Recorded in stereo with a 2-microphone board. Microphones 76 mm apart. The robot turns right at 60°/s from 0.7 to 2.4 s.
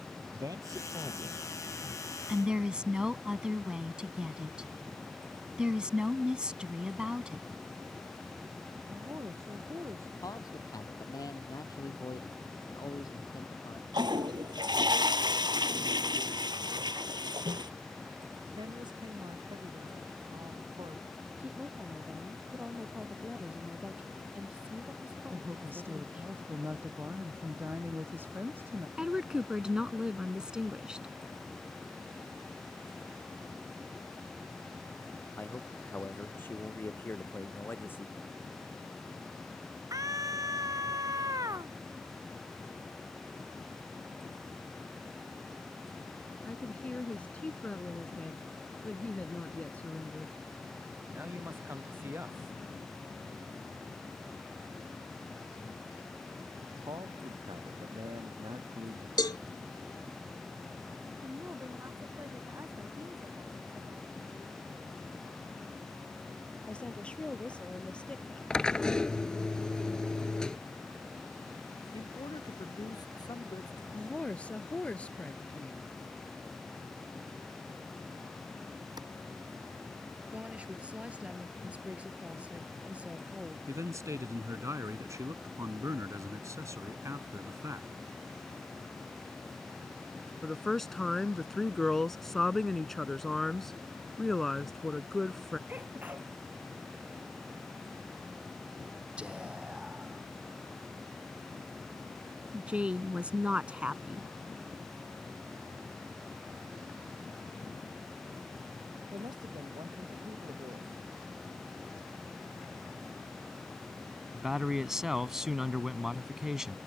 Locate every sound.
0.3 s a man speaking: 50° right (ahead or behind); by 2.2 s 30° left (ahead or behind)
2.3 s a woman speaking: 15° right (ahead or behind)
8.9 s a woman speaking: 35° right (ahead or behind)
10.2 s a man speaking: 55° left (ahead or behind)
13.9 s a toilet flushing: 75° right (ahead or behind)
18.6 s a woman speaking: 70° right (ahead or behind)
21.4 s a woman speaking: 20° right (ahead or behind)
25.3 s a woman speaking: 25° right (ahead or behind)
29.0 s a woman speaking: 10° right (ahead or behind)
35.4 s a man speaking: 25° left (ahead or behind)
39.9 s a scream: 50° right (ahead or behind)
46.5 s a woman speaking: 20° left (ahead or behind)
51.1 s a man speaking: 30° right (ahead or behind)
56.9 s a man speaking: 80° right
59.2 s a cowbell: 60° left (ahead or behind)
61.2 s a woman speaking: 30° right (ahead or behind)
66.7 s a woman speaking: 15° left (ahead or behind)
68.5 s a drill: 10° left (ahead or behind)
71.9 s a man speaking: 65° left (ahead or behind)
73.9 s a woman speaking: 15° left (ahead or behind)
79.0 s a clap: 60° right (ahead or behind)
80.3 s a woman speaking: 15° right (ahead or behind)
83.7 s a man speaking: 45° right (ahead or behind)
90.4 s a woman speaking: 5° left (ahead or behind)
95.7 s a sneeze: 20° right (ahead or behind)
99.2 s whispering: 15° right (ahead or behind)
102.5 s a woman speaking: 15° right (ahead or behind)
109.1 s a woman speaking: 80° right
114.3 s a man speaking: 5° right (ahead or behind)